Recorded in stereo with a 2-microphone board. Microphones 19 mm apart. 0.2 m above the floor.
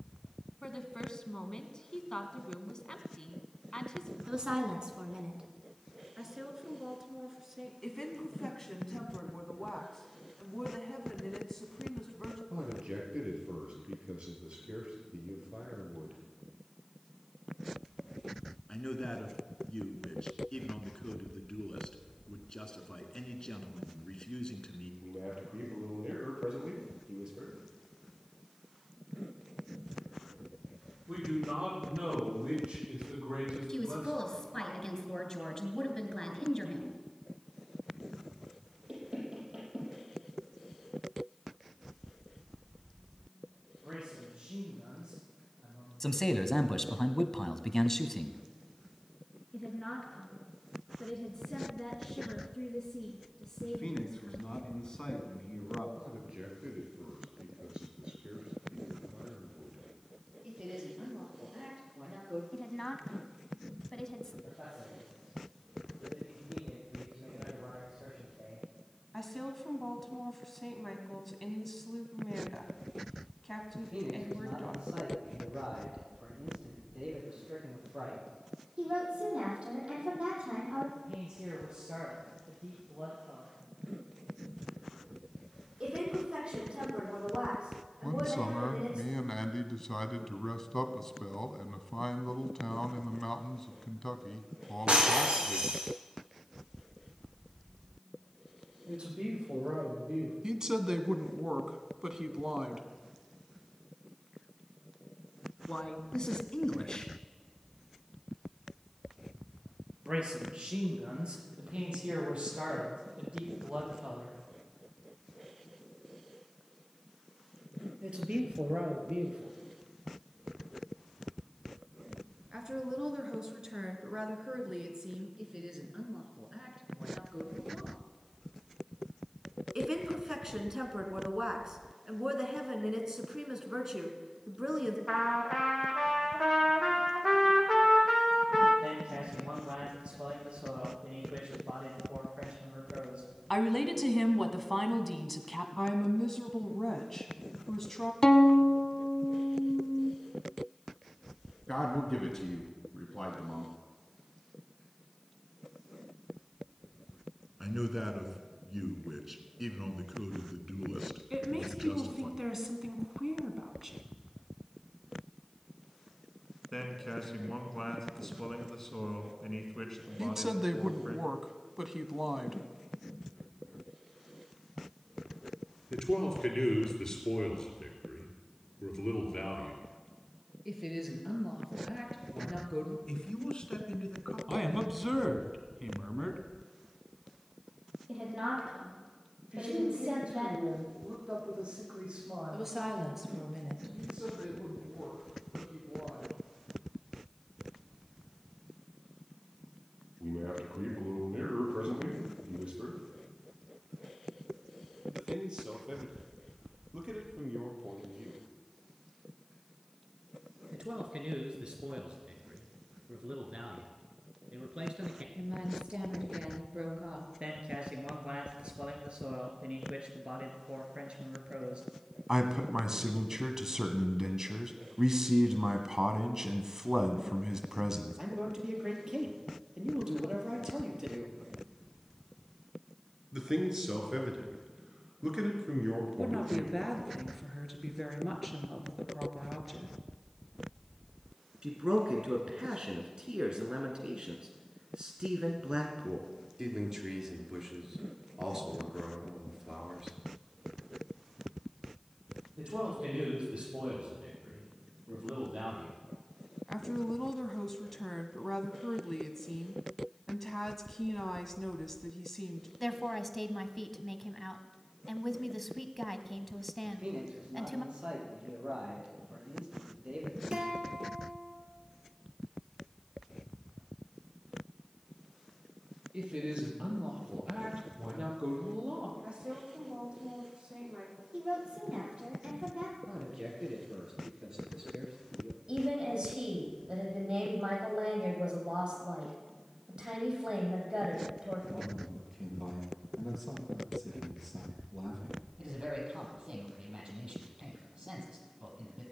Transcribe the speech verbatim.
For the first moment, he thought the room was empty, and his... There was silence for a minute. I sailed from Baltimore for Saint... If imperfection tempered were the wax, and were the heaven in its supremest virtue... Well, I objected at first because of the scarcity of firewood. I know that of you, which, even on the code of the duelist, would justify any gentleman refusing to meet... We may have to creep a little nearer presently, he whispered. We do not know which is the greatest... He was blessing. Full of spite against Lord George and would have been glad to injure him. Some sailors ambushed behind woodpiles began shooting. It had not come, but it had sent that shiver through the sea to save Phoenix was not in sight when he erupted. Objected at first because of the scarcity of firewood. If it is an unlawful act, why not go? It had not come, but it had... Professor, would it be convenient for you to make another runner excursion today? I sailed from Baltimore for Saint Michael's in the sloop Amanda. Captain Phoenix Edward was not on sight when he arrived. For an instant, David was stricken with fright. He wrote soon after, and from that time our pains here were scarlet, a deep blood color. If imperfection tempered were the wax. One summer, me and Andy decided to rest up a spell in a fine little town in the mountains of Kentucky called Boston. It's a beautiful road, beautiful. He'd said they wouldn't work, but he'd lied. Why, this is English. Brace of machine guns. The paints here were scarlet, a deep blood color. It's a beautiful road, beautiful. After a little, their host returned, but rather hurriedly, it seemed. If it is an unlawful act, why not go to the law? If imperfection tempered were the wax, and were the heaven in its supremest virtue, the brilliant... Then casting one glance and swelling the soil, beneath which his body the poor Frenchman reposed. I related to him what the final deeds of Cap... I am a miserable wretch, who is trapped... God will give it to you, replied the monk. I know that of you, which, even on the code of the duelist... It makes people justify. think there is something queer about you. Then, casting one glance at the swelling of the soil, beneath which the body... He'd said they wouldn't print. work, but he'd lied. The twelve canoes, the spoils of victory, were of little value. If it is an unlawful act, why not go to... If you will step into the cup... I am observed, he murmured. It had not come, but it had sent that... Looked up with a sickly smile. There was silence for a minute. He said they wouldn't work, but he'd lied. We may have to creep a little nearer presently, he whispered. The thing is self-evident. Look at it from your point of view. The twelve canoes, the spoils of victory, were of little value. They were placed on the camp. The man stammered again and broke off. Then, casting one glance at the swelling of the soil, beneath which the body of the poor Frenchman reposed. I put my signature to certain indentures, received my pottage, and fled from his presence. I'm going to be a great king, and you will do whatever I tell you to do. The thing is self-evident. Look at it from your point of view. It would not be a bad thing for her to be very much in love with the proper object. She broke into a passion of tears and lamentations. Stephen Blackpool. Seedling trees and bushes also were growing with flowers. The twelve canoes, the spoils of victory, were of little value. After a little, their host returned, but rather hurriedly, it seemed, and Tad's keen eyes noticed that he seemed... Therefore I stayed my feet to make him out, and with me the sweet guide came to a stand. Phoenix was not in sight when he arrived. For an instant, David... If it is an unlawful act, why not go to the law? I sailed from Baltimore for Saint Michael. He wrote soon after, and from that... I objected at first because of the scarcity. Even as he that had been named Michael Lanyard was a lost light, a tiny flame that guttered toward home. Came by, and I saw that sitting beside, laughing. It is a very common thing for the imagination to paint from the senses, both in the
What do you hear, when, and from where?
0.6 s a woman speaking: 45° left (ahead or behind), 1.6 m
4.3 s a woman speaking: 50° right (ahead or behind), 2 m
6.2 s a woman speaking: 15° right (ahead or behind), 2.5 m
7.8 s a woman speaking: 10° left (ahead or behind), 1.8 m
12.5 s a man speaking: 55° right (ahead or behind), 4.5 m
18.7 s a man speaking: 45° left (ahead or behind), 2 m
25.0 s a man speaking: 50° right (ahead or behind), 5.5 m
31.1 s a man speaking: 80° right, 8.5 m
33.7 s a woman speaking: 35° left (ahead or behind), 3 m
38.9 s knocking: 65° right (ahead or behind), 6.5 m
43.8 s a man speaking: 60° right (ahead or behind), 6 m
46.0 s a man speaking: 20° left (ahead or behind), 1.0 m
49.5 s a woman speaking: 15° left (ahead or behind), 2.5 m
53.6 s a man speaking: 40° left (ahead or behind), 1.9 m
56.0 s a man speaking: 60° right (ahead or behind), 4 m
60.4 s a woman speaking: 45° right (ahead or behind), 5.5 m
62.5 s a woman speaking: 25° left (ahead or behind), 1.3 m
64.4 s a man speaking: 75° right (ahead or behind), 6 m
69.1 s a woman speaking: 10° left (ahead or behind), 1.6 m
73.7 s a man speaking: 75° right (ahead or behind), 8 m
78.8 s a woman speaking: 65° right (ahead or behind), 8.5 m
81.0 s a man speaking: 55° right (ahead or behind), 4 m
85.8 s a woman speaking: 70° right (ahead or behind), 9.5 m
88.0 s a man speaking: 25° left (ahead or behind), 1.2 m
94.9 s breaking glass: 90° right, 7 m
98.9 s a man speaking: 80° right, 6.5 m
100.4 s a woman speaking: 35° right (ahead or behind), 1.6 m
105.7 s a man speaking: 45° left (ahead or behind), 1.9 m
110.0 s a man speaking: 55° right (ahead or behind), 4 m
111.6 s a man speaking: 75° right (ahead or behind), 7 m
118.0 s a man speaking: 75° right (ahead or behind), 3.5 m
122.5 s a woman speaking: 45° right (ahead or behind), 2.5 m
125.4 s a woman speaking: 30° right (ahead or behind), 3 m
129.8 s a woman speaking: 25° right (ahead or behind), 2.5 m
135.1 s a trumpet: 20° right (ahead or behind), 3 m
138.8 s a man speaking: 75° right (ahead or behind), 8.5 m
143.5 s a woman speaking: 5° left (ahead or behind), 1.6 m
145.8 s a woman speaking: 15° left (ahead or behind), 1.3 m
148.2 s a violin: 30° left (ahead or behind), 0.9 m
151.7 s a man speaking: 10° left (ahead or behind), 2.5 m
157.6 s a man speaking: 10° right (ahead or behind), 1.8 m
161.3 s a woman speaking: 25° right (ahead or behind), 2 m
166.7 s a man speaking: 20° left (ahead or behind), 2.5 m
170.2 s a woman speaking: 25° right (ahead or behind), 1.1 m
175.9 s a man speaking: 25° left (ahead or behind), 3.5 m
180.7 s a woman speaking: 10° right (ahead or behind), 4.5 m
183.1 s a man speaking: 50° left (ahead or behind), 2.5 m
184.5 s a man speaking: 5° right (ahead or behind), 1.9 m
188.1 s a woman speaking: 65° right (ahead or behind), 7 m
189.5 s a man speaking: 80° right, 7.5 m
192.5 s a woman speaking: 10° right (ahead or behind), 3.5 m
193.9 s a woman speaking: 80° right, 8 m
200.2 s a man speaking: 75° right (ahead or behind), 5 m
205.1 s a man speaking: 55° right (ahead or behind), 3.5 m
210.7 s a man speaking: 60° right (ahead or behind), 2.5 m
215.3 s a woman speaking: 65° right (ahead or behind), 4 m
217.4 s a man speaking: 65° right (ahead or behind), 3 m
222.3 s a man speaking: 30° right (ahead or behind), 1.3 m
228.2 s a man speaking: 40° right (ahead or behind), 4 m
233.3 s a man speaking: 25° right (ahead or behind), 3.5 m
236.1 s a woman speaking: 10° right (ahead or behind), 2.5 m
241.6 s a man speaking: 55° right (ahead or behind), 2 m
246.6 s a man speaking: 30° right (ahead or behind), 4 m
252.6 s a man speaking: 80° right, 7.5 m
256.7 s a woman speaking: 20° left (ahead or behind), 1.1 m
262.8 s a woman speaking: 5° left (ahead or behind), 1.1 m
266.8 s a man speaking: 80° right, 5.5 m
270.5 s a guitar: 45° right (ahead or behind), 3 m
276.1 s a woman speaking: 60° right (ahead or behind), 5 m
279.2 s a woman speaking: 80° right, 10 m
281.3 s a woman speaking: 60° right (ahead or behind), 5.5 m
283.1 s a man speaking: 50° right (ahead or behind), 4 m
285.7 s a woman speaking: 55° right (ahead or behind), 6.5 m
291.7 s a man speaking: 5° right (ahead or behind), 4 m
295.6 s a man speaking: 45° right (ahead or behind), 6 m